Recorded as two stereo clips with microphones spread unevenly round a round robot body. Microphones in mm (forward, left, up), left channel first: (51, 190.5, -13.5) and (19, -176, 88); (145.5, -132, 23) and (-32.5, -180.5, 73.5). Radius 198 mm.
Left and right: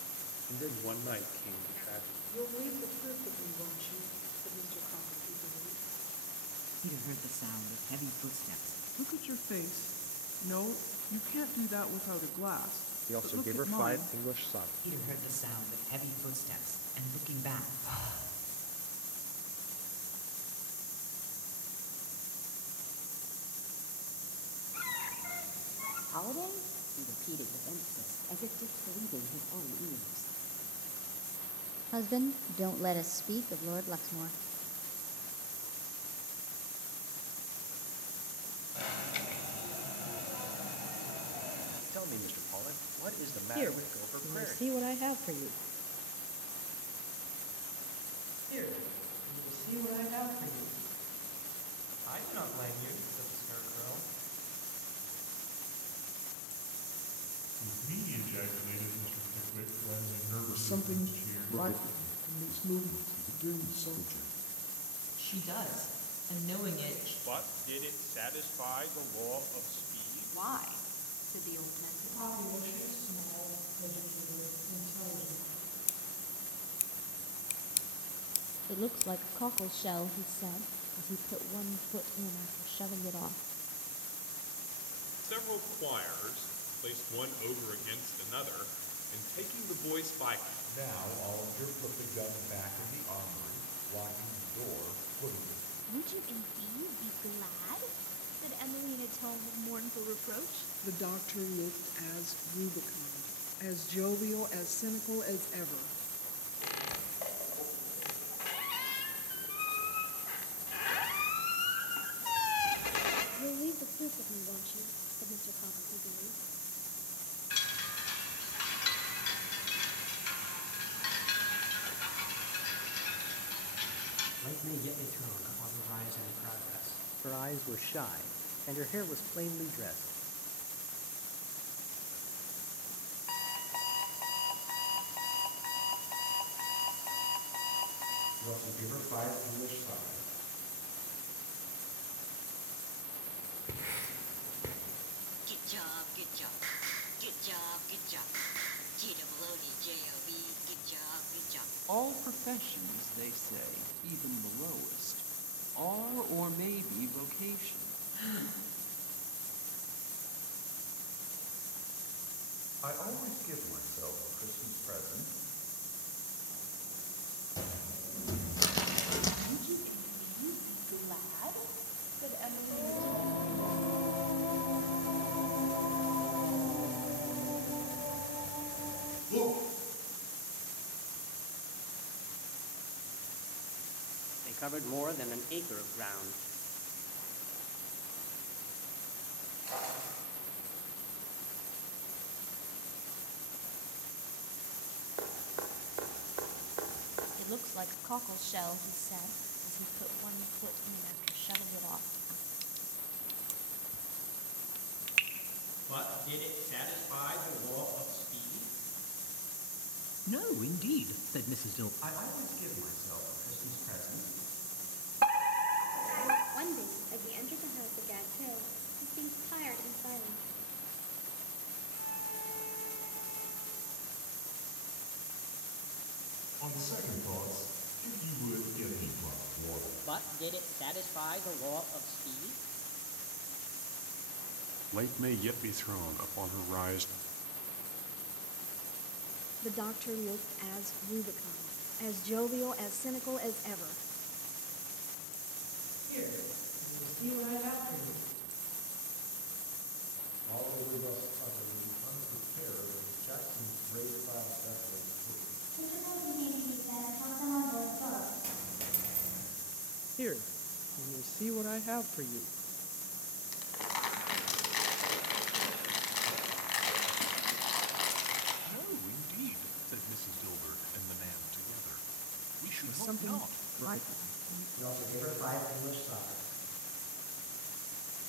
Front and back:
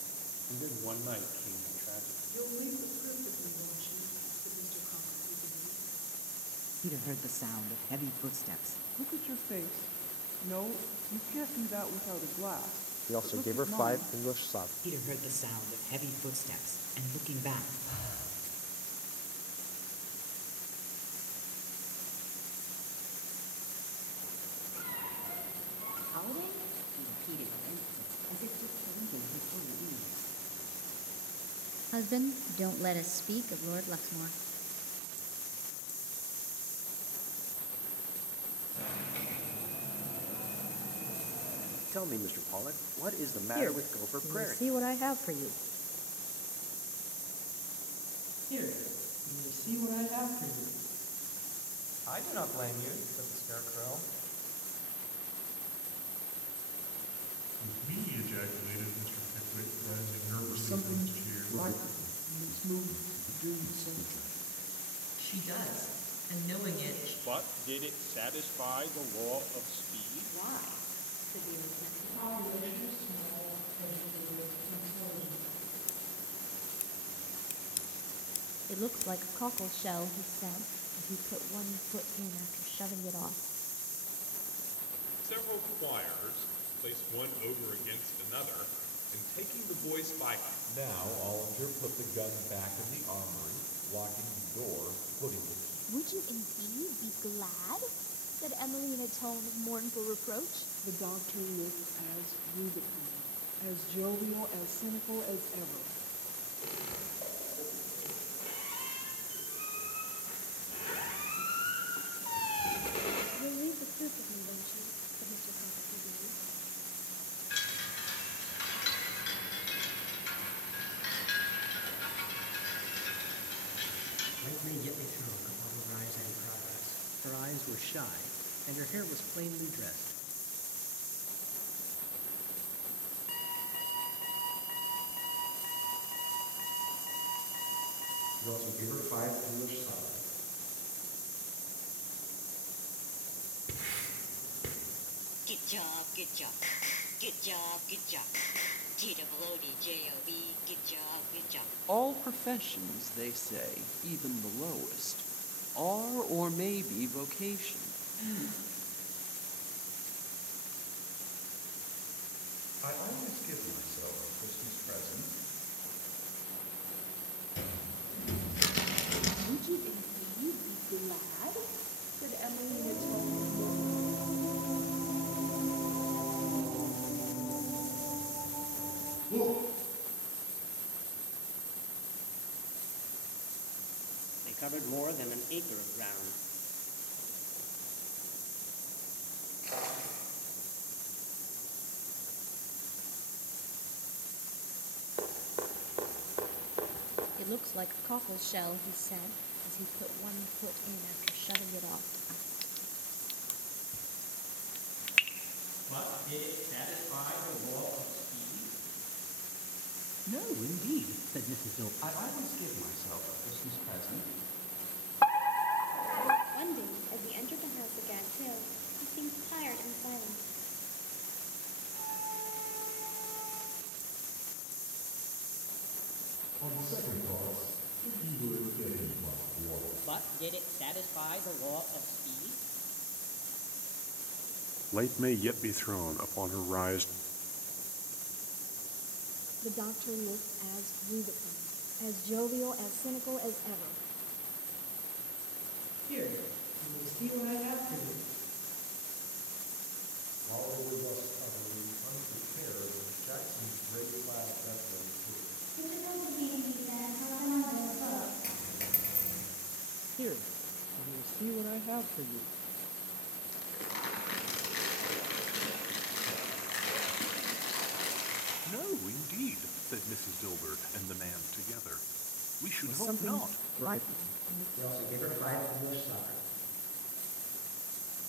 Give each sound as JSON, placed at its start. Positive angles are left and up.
{"t": 0.5, "sound": "a man speaking", "azimuth_deg": 130, "distance_m": 1.6}
{"t": 2.3, "sound": "a woman speaking", "azimuth_deg": 165, "distance_m": 3.0}
{"t": 6.8, "sound": "a man speaking", "azimuth_deg": -70, "distance_m": 1.1}
{"t": 9.0, "sound": "a woman speaking", "azimuth_deg": 95, "distance_m": 1.0}
{"t": 13.1, "sound": "a man speaking", "azimuth_deg": -25, "distance_m": 0.6}
{"t": 14.8, "sound": "a man speaking", "azimuth_deg": -110, "distance_m": 2.5}
{"t": 17.8, "sound": "breathing", "azimuth_deg": 55, "distance_m": 2.0}
{"t": 24.7, "sound": "a squeak", "azimuth_deg": 140, "distance_m": 1.1}
{"t": 26.1, "sound": "a woman speaking", "azimuth_deg": 150, "distance_m": 1.3}
{"t": 31.9, "sound": "a woman speaking", "azimuth_deg": 170, "distance_m": 0.6}
{"t": 38.8, "sound": "an alarm", "azimuth_deg": 95, "distance_m": 3.0}
{"t": 41.9, "sound": "a man speaking", "azimuth_deg": -80, "distance_m": 1.6}
{"t": 43.5, "sound": "a woman speaking", "azimuth_deg": -10, "distance_m": 0.9}
{"t": 48.5, "sound": "a woman speaking", "azimuth_deg": -105, "distance_m": 6.0}
{"t": 52.1, "sound": "a man speaking", "azimuth_deg": -55, "distance_m": 5.0}
{"t": 57.6, "sound": "a man speaking", "azimuth_deg": -165, "distance_m": 4.5}
{"t": 60.5, "sound": "a man speaking", "azimuth_deg": 140, "distance_m": 1.4}
{"t": 65.2, "sound": "a woman speaking", "azimuth_deg": 10, "distance_m": 5.5}
{"t": 67.2, "sound": "a man speaking", "azimuth_deg": -95, "distance_m": 1.7}
{"t": 70.3, "sound": "a woman speaking", "azimuth_deg": 55, "distance_m": 1.8}
{"t": 72.0, "sound": "a woman speaking", "azimuth_deg": -150, "distance_m": 8.5}
{"t": 75.9, "sound": "scissors", "azimuth_deg": 45, "distance_m": 1.2}
{"t": 78.7, "sound": "a woman speaking", "azimuth_deg": 60, "distance_m": 0.8}
{"t": 85.2, "sound": "a man speaking", "azimuth_deg": 30, "distance_m": 2.0}
{"t": 90.7, "sound": "a man speaking", "azimuth_deg": -105, "distance_m": 2.5}
{"t": 95.9, "sound": "a woman speaking", "azimuth_deg": -30, "distance_m": 0.8}
{"t": 100.8, "sound": "a woman speaking", "azimuth_deg": 125, "distance_m": 0.8}
{"t": 106.6, "sound": "a squeak", "azimuth_deg": 80, "distance_m": 1.6}
{"t": 113.4, "sound": "a woman speaking", "azimuth_deg": 20, "distance_m": 1.0}
{"t": 117.5, "sound": "a chime", "azimuth_deg": 35, "distance_m": 3.5}
{"t": 124.4, "sound": "a man speaking", "azimuth_deg": 0, "distance_m": 6.0}
{"t": 127.2, "sound": "a man speaking", "azimuth_deg": 155, "distance_m": 0.9}
{"t": 133.3, "sound": "an alarm clock", "azimuth_deg": 75, "distance_m": 2.5}
{"t": 138.4, "sound": "a man speaking", "azimuth_deg": -155, "distance_m": 7.0}
{"t": 143.7, "sound": "writing", "azimuth_deg": 175, "distance_m": 2.5}
{"t": 145.5, "sound": "singing", "azimuth_deg": -30, "distance_m": 0.7}
{"t": 151.9, "sound": "a woman speaking", "azimuth_deg": -55, "distance_m": 1.2}
{"t": 158.2, "sound": "a gasp", "azimuth_deg": 90, "distance_m": 3.5}
{"t": 162.8, "sound": "a man speaking", "azimuth_deg": -10, "distance_m": 4.5}
{"t": 167.6, "sound": "a cupboard door", "azimuth_deg": 5, "distance_m": 4.5}
{"t": 169.4, "sound": "a woman speaking", "azimuth_deg": -125, "distance_m": 2.0}
{"t": 172.7, "sound": "singing", "azimuth_deg": 90, "distance_m": 2.0}
{"t": 179.3, "sound": "a shout", "azimuth_deg": 110, "distance_m": 7.5}
{"t": 184.4, "sound": "a man speaking", "azimuth_deg": 10, "distance_m": 1.8}
{"t": 189.6, "sound": "a drawer", "azimuth_deg": -130, "distance_m": 9.0}
{"t": 195.2, "sound": "dripping", "azimuth_deg": -105, "distance_m": 2.5}
{"t": 197.4, "sound": "a woman speaking", "azimuth_deg": -125, "distance_m": 1.1}
{"t": 201.3, "sound": "crushing", "azimuth_deg": -50, "distance_m": 0.8}
{"t": 205.9, "sound": "a man speaking", "azimuth_deg": 145, "distance_m": 6.5}
{"t": 210.3, "sound": "a man speaking", "azimuth_deg": 100, "distance_m": 0.8}
{"t": 212.0, "sound": "a man speaking", "azimuth_deg": -45, "distance_m": 5.5}
{"t": 215.2, "sound": "a fire alarm", "azimuth_deg": -20, "distance_m": 2.5}
{"t": 216.5, "sound": "a woman speaking", "azimuth_deg": -20, "distance_m": 2.5}
{"t": 221.9, "sound": "a flute", "azimuth_deg": 145, "distance_m": 3.0}
{"t": 226.6, "sound": "a man speaking", "azimuth_deg": 115, "distance_m": 8.5}
{"t": 230.1, "sound": "a man speaking", "azimuth_deg": 30, "distance_m": 1.3}
{"t": 234.9, "sound": "a man speaking", "azimuth_deg": -55, "distance_m": 1.0}
{"t": 239.6, "sound": "a woman speaking", "azimuth_deg": 125, "distance_m": 0.9}
{"t": 246.1, "sound": "a woman speaking", "azimuth_deg": -120, "distance_m": 9.5}
{"t": 250.5, "sound": "a man speaking", "azimuth_deg": -155, "distance_m": 5.0}
{"t": 255.8, "sound": "a woman speaking", "azimuth_deg": -145, "distance_m": 6.0}
{"t": 258.4, "sound": "a dropped coin", "azimuth_deg": -20, "distance_m": 4.5}
{"t": 260.2, "sound": "a woman speaking", "azimuth_deg": 135, "distance_m": 0.5}
{"t": 263.5, "sound": "crumpling", "azimuth_deg": 55, "distance_m": 3.5}
{"t": 268.6, "sound": "a man speaking", "azimuth_deg": -60, "distance_m": 1.3}
{"t": 272.9, "sound": "a man speaking", "azimuth_deg": -70, "distance_m": 0.8}
{"t": 274.8, "sound": "a man speaking", "azimuth_deg": -140, "distance_m": 9.5}